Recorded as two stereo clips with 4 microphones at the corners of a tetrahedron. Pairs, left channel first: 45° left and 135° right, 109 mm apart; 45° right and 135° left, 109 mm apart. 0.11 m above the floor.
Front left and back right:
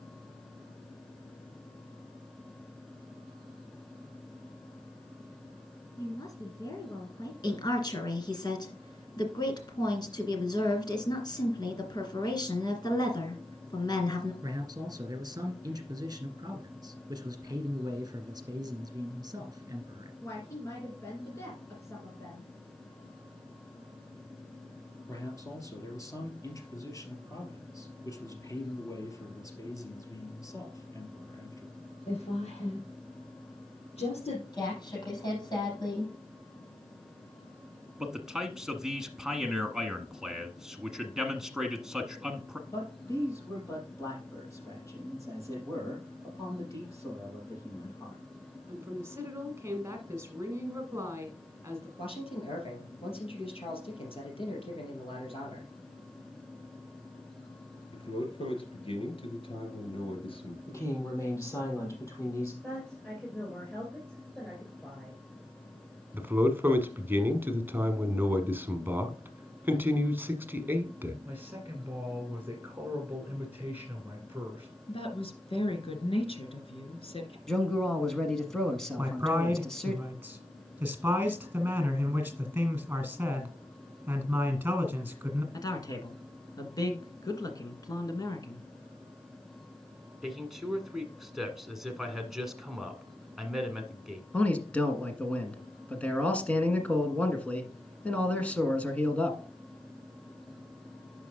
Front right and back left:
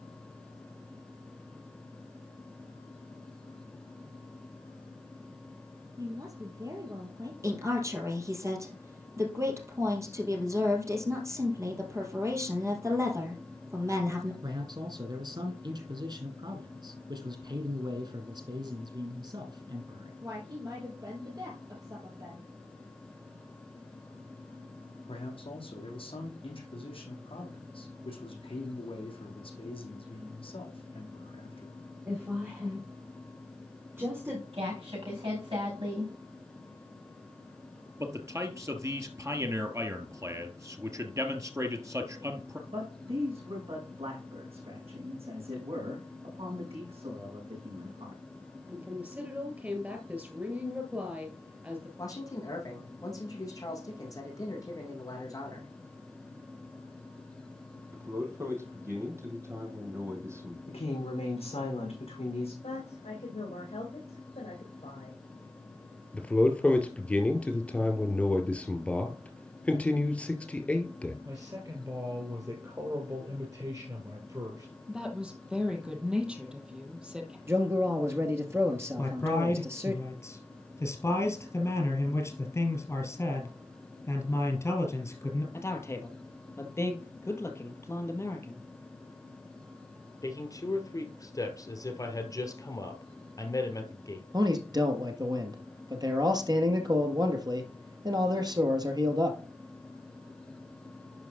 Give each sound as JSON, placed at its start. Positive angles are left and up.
{"t": 6.0, "sound": "a woman speaking", "azimuth_deg": 90, "distance_m": 1.7}
{"t": 7.4, "sound": "a woman speaking", "azimuth_deg": 80, "distance_m": 2.5}
{"t": 14.4, "sound": "a man speaking", "azimuth_deg": 175, "distance_m": 2.0}
{"t": 20.2, "sound": "a woman speaking", "azimuth_deg": 95, "distance_m": 2.5}
{"t": 25.1, "sound": "a man speaking", "azimuth_deg": -15, "distance_m": 2.5}
{"t": 32.1, "sound": "a woman speaking", "azimuth_deg": 70, "distance_m": 3.0}
{"t": 34.5, "sound": "a woman speaking", "azimuth_deg": 100, "distance_m": 5.0}
{"t": 38.0, "sound": "a man speaking", "azimuth_deg": 145, "distance_m": 1.1}
{"t": 42.7, "sound": "a man speaking", "azimuth_deg": 110, "distance_m": 5.0}
{"t": 48.7, "sound": "a woman speaking", "azimuth_deg": -165, "distance_m": 1.5}
{"t": 52.0, "sound": "a man speaking", "azimuth_deg": 15, "distance_m": 3.0}
{"t": 57.9, "sound": "a man speaking", "azimuth_deg": 75, "distance_m": 2.5}
{"t": 60.7, "sound": "a woman speaking", "azimuth_deg": -15, "distance_m": 5.0}
{"t": 62.6, "sound": "a woman speaking", "azimuth_deg": -35, "distance_m": 2.5}
{"t": 66.1, "sound": "a man speaking", "azimuth_deg": -100, "distance_m": 1.1}
{"t": 71.2, "sound": "a man speaking", "azimuth_deg": 165, "distance_m": 1.8}
{"t": 74.9, "sound": "a woman speaking", "azimuth_deg": 55, "distance_m": 1.8}
{"t": 77.5, "sound": "a man speaking", "azimuth_deg": 125, "distance_m": 1.1}
{"t": 79.0, "sound": "a man speaking", "azimuth_deg": -80, "distance_m": 1.8}
{"t": 85.5, "sound": "a man speaking", "azimuth_deg": 10, "distance_m": 1.6}
{"t": 90.2, "sound": "a man speaking", "azimuth_deg": -50, "distance_m": 1.5}
{"t": 94.3, "sound": "a man speaking", "azimuth_deg": 120, "distance_m": 1.5}